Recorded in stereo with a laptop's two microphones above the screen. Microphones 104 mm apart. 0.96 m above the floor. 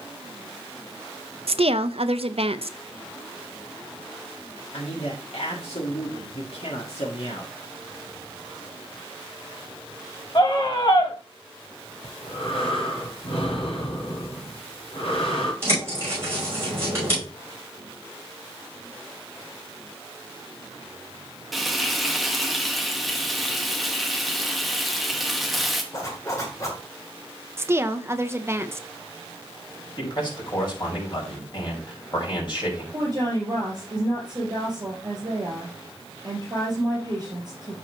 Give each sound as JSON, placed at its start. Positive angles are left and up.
{"t": 1.5, "sound": "a woman speaking", "side_deg": -70, "distance_m": 0.5}
{"t": 4.7, "sound": "a man speaking", "side_deg": 80, "distance_m": 1.7}
{"t": 10.3, "sound": "a scream", "side_deg": 45, "distance_m": 1.4}
{"t": 12.0, "sound": "breathing", "side_deg": 65, "distance_m": 1.7}
{"t": 15.6, "sound": "a bird", "side_deg": -25, "distance_m": 6.5}
{"t": 21.5, "sound": "frying", "side_deg": 0, "distance_m": 0.8}
{"t": 25.9, "sound": "a zipper", "side_deg": 30, "distance_m": 1.4}
{"t": 27.6, "sound": "a woman speaking", "side_deg": -25, "distance_m": 0.7}
{"t": 30.0, "sound": "a man speaking", "side_deg": 45, "distance_m": 4.5}
{"t": 32.9, "sound": "a woman speaking", "side_deg": -40, "distance_m": 6.0}